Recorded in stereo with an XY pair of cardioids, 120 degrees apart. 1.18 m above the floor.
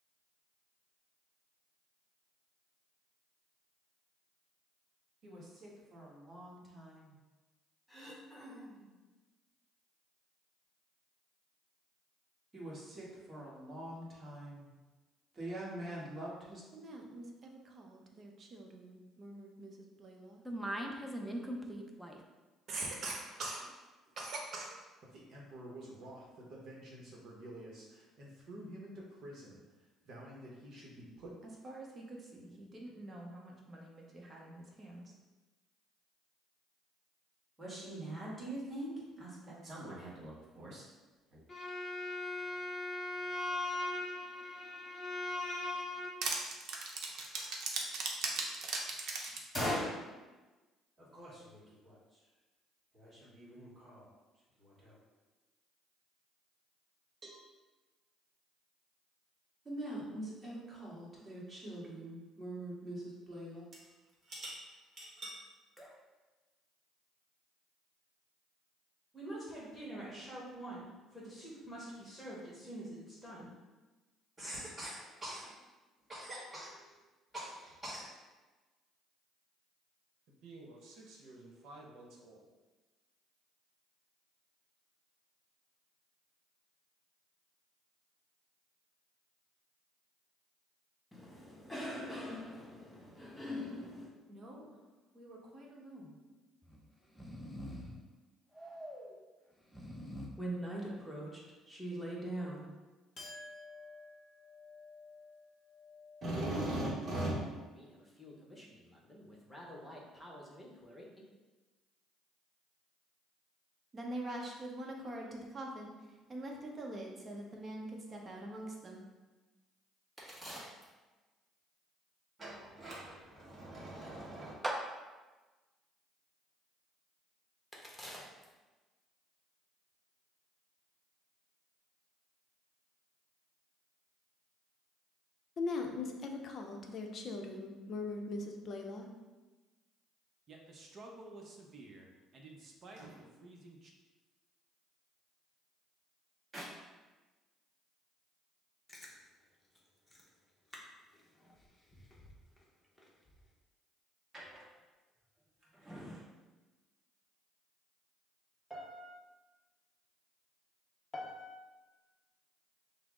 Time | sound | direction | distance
5.2 | a woman speaking | 40° right | 1.6 m
7.9 | throat clearing | straight ahead | 1.2 m
12.5 | a woman speaking | 25° right | 1.3 m
16.7 | a woman speaking | 40° right | 0.6 m
20.4 | a woman speaking | straight ahead | 0.6 m
22.7 | a cough | 50° right | 1.0 m
25.0 | a man speaking | 55° right | 0.8 m
31.4 | a woman speaking | 30° right | 0.8 m
37.6 | a woman speaking | 10° right | 1.6 m
39.6 | a man speaking | 45° right | 1.7 m
41.5 | a violin | 25° left | 0.6 m
46.2 | crushing | 65° right | 0.7 m
49.5 | a gunshot | 15° left | 1.2 m
51.0 | a man speaking | 35° right | 2.0 m
57.2 | a cowbell | 30° right | 0.8 m
59.6 | a woman speaking | 15° right | 1.6 m
63.7 | a rattle | 40° right | 1.3 m
65.8 | dripping | straight ahead | 1.1 m
69.1 | a woman speaking | 5° left | 1.2 m
74.4 | a cough | 5° right | 1.9 m
80.3 | a man speaking | 70° right | 0.9 m
91.1 | a cough | 10° left | 1.5 m
94.3 | a woman speaking | 35° right | 1.1 m
96.6 | snoring | 5° left | 0.6 m
100.4 | a woman speaking | straight ahead | 1.1 m
103.2 | a clink | 40° left | 0.6 m
106.2 | a drill | 40° right | 1.0 m
107.7 | a man speaking | 15° left | 0.9 m
113.9 | a woman speaking | 30° right | 0.8 m
120.2 | a crack | 5° left | 1.9 m
122.4 | a sliding door | 25° right | 1.2 m
124.6 | a clap | 20° right | 0.7 m
127.7 | a crack | 5° left | 1.0 m
135.6 | a woman speaking | 45° left | 0.6 m
140.5 | a man speaking | 40° right | 0.8 m
142.9 | a microwave | 65° right | 0.8 m
146.5 | a clap | 20° right | 1.3 m
148.9 | chewing | 10° left | 0.8 m
154.3 | a drawer | 20° right | 1.3 m
158.7 | a piano | 5° left | 1.2 m
161.1 | a piano | 30° left | 0.6 m